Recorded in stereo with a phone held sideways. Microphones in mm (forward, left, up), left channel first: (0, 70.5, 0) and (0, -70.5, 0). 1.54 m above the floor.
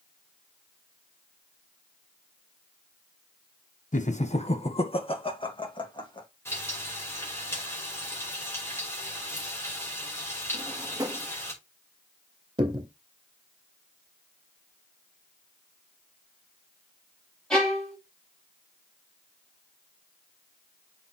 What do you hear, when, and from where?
3.9 s laughter: 55° left (ahead or behind), 1.2 m; by 6.3 s 30° left (ahead or behind), 3.5 m
6.5 s frying: 15° left (ahead or behind), 5.5 m
10.5 s a drawer: 25° right (ahead or behind), 1.1 m
12.6 s a thud: 30° right (ahead or behind), 2.5 m
17.5 s a violin: 5° left (ahead or behind), 5 m